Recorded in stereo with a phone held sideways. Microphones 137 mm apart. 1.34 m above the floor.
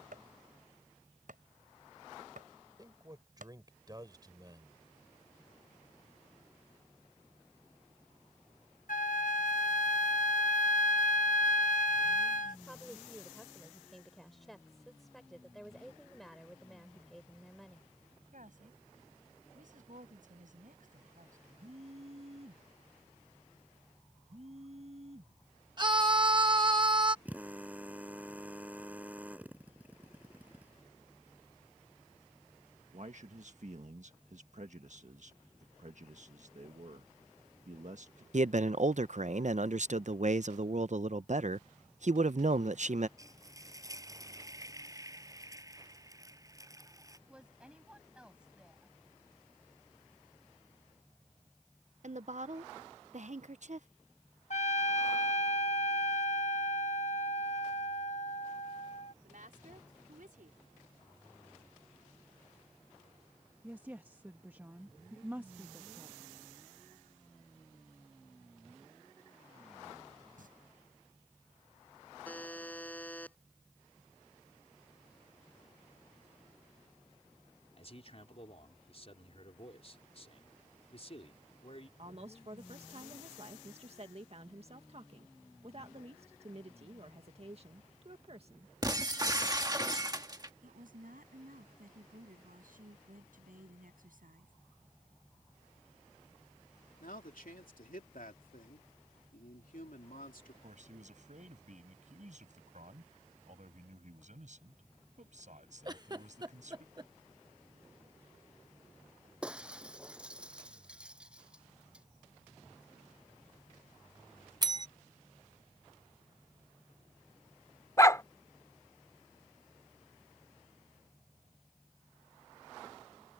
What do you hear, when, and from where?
0.1 s chopping: 75° right (ahead or behind)
2.8 s a man speaking: 30° right (ahead or behind)
8.9 s a flute: 75° left (ahead or behind)
12.7 s a woman speaking: centre (ahead or behind)
18.3 s a woman speaking: 70° right (ahead or behind)
21.6 s a phone buzzing: 50° right (ahead or behind)
25.8 s a scream: 35° right (ahead or behind)
27.2 s a drill: 10° right (ahead or behind)
32.9 s a man speaking: 60° right (ahead or behind)
38.3 s a man speaking: 60° right (ahead or behind)
43.2 s frying: 25° right (ahead or behind)
47.3 s a woman speaking: 5° right (ahead or behind)
52.0 s a woman speaking: 60° right (ahead or behind)
54.5 s a trumpet: 55° left (ahead or behind)
59.2 s a woman speaking: 75° right (ahead or behind)
63.6 s a woman speaking: 15° right (ahead or behind)
70.4 s singing: 85° right
72.2 s a buzzer: 10° left (ahead or behind)
77.8 s a man speaking: 45° left (ahead or behind)
82.0 s a woman speaking: 50° right (ahead or behind)
88.8 s breaking glass: 30° right (ahead or behind)
90.6 s a woman speaking: 85° right
97.0 s a man speaking: 85° left
100.6 s a man speaking: 65° right (ahead or behind)
105.8 s a giggle: 30° right (ahead or behind)
109.4 s breaking glass: 5° right (ahead or behind)
114.6 s a bell: 30° right (ahead or behind)
118.0 s a dog barking: 25° left (ahead or behind)